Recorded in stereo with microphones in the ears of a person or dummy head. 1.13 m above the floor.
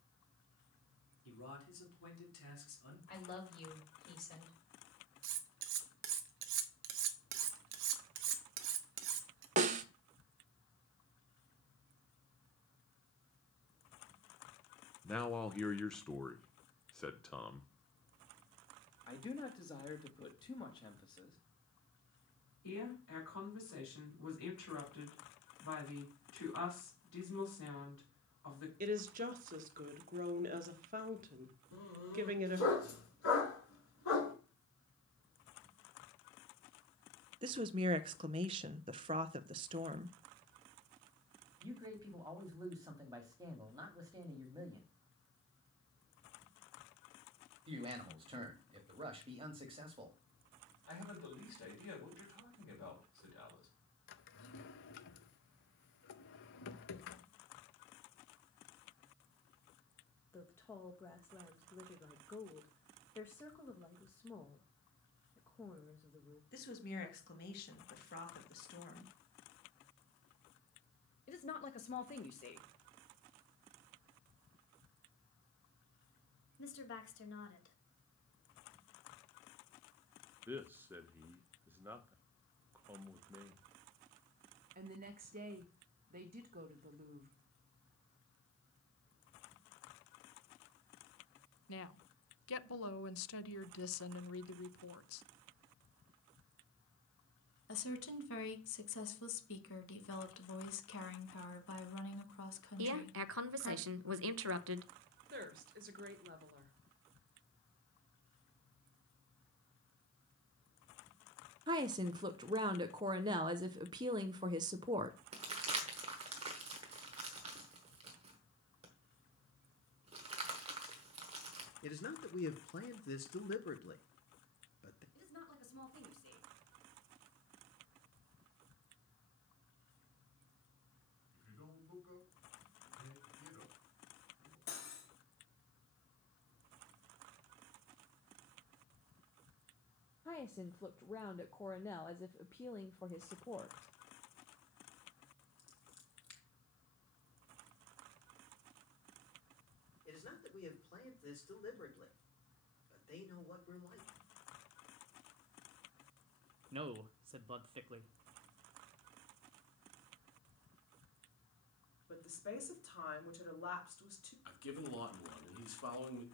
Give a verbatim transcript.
He wrought his appointed tasks un- I love you, he said. Now I'll hear your story, said Tom. I do not desire to put too much emphasis. Here our conversation was interrupted by the, to us, dismal sound of the... It is just as good grown as a fountain, giving it a... This was mere exclamation, the froth of the storm. You great people always lose something by scandal, notwithstanding your million. You animals turn, if the rush be unsuccessful. I haven't the least idea what you're talking about, said Alice. Though the tall brass lamps glittered like gold, their circle of light was small, the corners of the roof. This was mere exclamation, the froth of the storm. It is not like a small thing, you see. Mister Baxter nodded. This, said he, is nothing. Come with me. And the next day, they did go to the Louvre. Now, get below and study your Dyson and read the reports. A certain very successful speaker developed voice-carrying power by running across country. Here, our conversation was interrupted. Thirst is a great leveler. Hyacinth looked round at Coronel as if appealing for his support. It is not that we have planned this deliberately, but... Th- it is not like a small thing, you see. If you don't look up, you can't get up. Hyacinth looked round at Coronel as if appealing for his support. It is not that we have planned this deliberately, but they know what we're like. No, said Bud thickly. But the space of time which had elapsed was too... I've given Lawton one, and he's following me.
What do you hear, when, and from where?
1.2 s a man speaking: 80° left, 3 m
3.1 s a woman speaking: 45° left (ahead or behind), 4.5 m
5.2 s cutlery clinking: 70° right (ahead or behind), 0.8 m
9.6 s a snare drum: 35° right (ahead or behind), 0.6 m
15.0 s a man speaking: 5° left (ahead or behind), 0.9 m
19.1 s a man speaking: 25° left (ahead or behind), 1.8 m
22.6 s a woman speaking: 85° left, 3.5 m
28.8 s a woman speaking: 35° right (ahead or behind), 1.1 m
31.7 s a dog barking: 75° left (ahead or behind), 4.5 m
37.4 s a woman speaking: 25° right (ahead or behind), 0.6 m
41.6 s a man speaking: 20° right (ahead or behind), 1.8 m
47.7 s a man speaking: 25° right (ahead or behind), 1.7 m
50.9 s a man speaking: 70° left (ahead or behind), 4.5 m
54.1 s a drawer: 60° left (ahead or behind), 0.5 m
60.3 s a woman speaking: 10° left (ahead or behind), 1.6 m
66.5 s a woman speaking: 45° left (ahead or behind), 1.9 m
71.3 s a woman speaking: 35° left (ahead or behind), 1.1 m
76.6 s a woman speaking: 60° left (ahead or behind), 1.4 m
80.5 s a man speaking: 10° right (ahead or behind), 1.0 m
84.8 s a woman speaking: 40° right (ahead or behind), 0.9 m
91.7 s a woman speaking: 70° left (ahead or behind), 0.5 m
97.7 s a woman speaking: 65° left (ahead or behind), 1.3 m
102.8 s a woman speaking: 70° right (ahead or behind), 0.6 m
105.3 s a woman speaking: 45° right (ahead or behind), 1.3 m
111.7 s a woman speaking: 20° right (ahead or behind), 0.7 m
115.3 s crumpling: 30° right (ahead or behind), 1.1 m
121.8 s a man speaking: 45° left (ahead or behind), 0.5 m
125.2 s a woman speaking: 75° left (ahead or behind), 1.8 m
131.3 s a man speaking: 80° left, 5 m
134.7 s cutlery clinking: 45° left (ahead or behind), 1.6 m
140.2 s a woman speaking: 15° left (ahead or behind), 0.6 m
145.6 s scissors: 10° left (ahead or behind), 2.5 m
150.1 s a man speaking: 35° left (ahead or behind), 4 m
156.7 s a man speaking: 25° right (ahead or behind), 0.6 m
162.1 s a woman speaking: 50° left (ahead or behind), 2.5 m
164.4 s a man speaking: 70° left (ahead or behind), 1.3 m